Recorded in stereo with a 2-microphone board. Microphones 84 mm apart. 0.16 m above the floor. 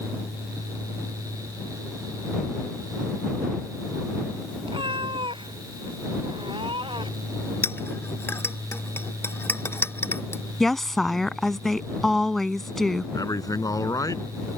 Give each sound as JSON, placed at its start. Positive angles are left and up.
{"t": 4.6, "sound": "a cat meowing", "side_deg": -75}
{"t": 7.6, "sound": "a clink", "side_deg": 30}
{"t": 10.6, "sound": "a woman speaking", "side_deg": 5}
{"t": 13.1, "sound": "a man speaking", "side_deg": 45}